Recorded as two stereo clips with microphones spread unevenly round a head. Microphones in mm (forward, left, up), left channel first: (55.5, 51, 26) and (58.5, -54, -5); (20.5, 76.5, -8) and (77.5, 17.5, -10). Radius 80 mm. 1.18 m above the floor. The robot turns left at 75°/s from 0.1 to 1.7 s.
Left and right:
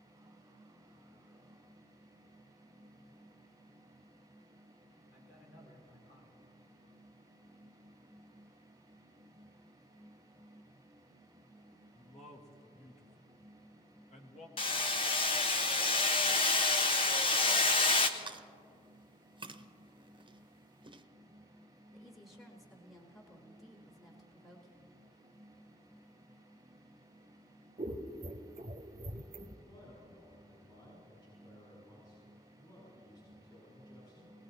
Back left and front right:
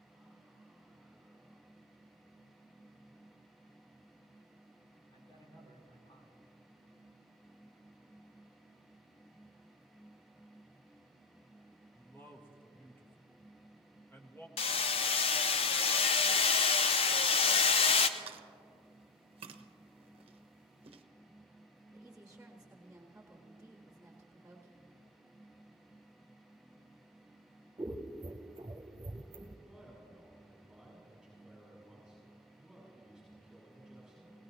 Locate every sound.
5.1 s a man speaking: 110° left, 4.5 m
11.9 s a man speaking: 70° left, 1.9 m
14.6 s hammering: 155° left, 0.5 m
18.2 s chewing: 45° right, 0.9 m
21.9 s a woman speaking: 30° left, 1.7 m
27.8 s scissors: 75° right, 1.4 m
29.6 s a man speaking: 50° left, 6 m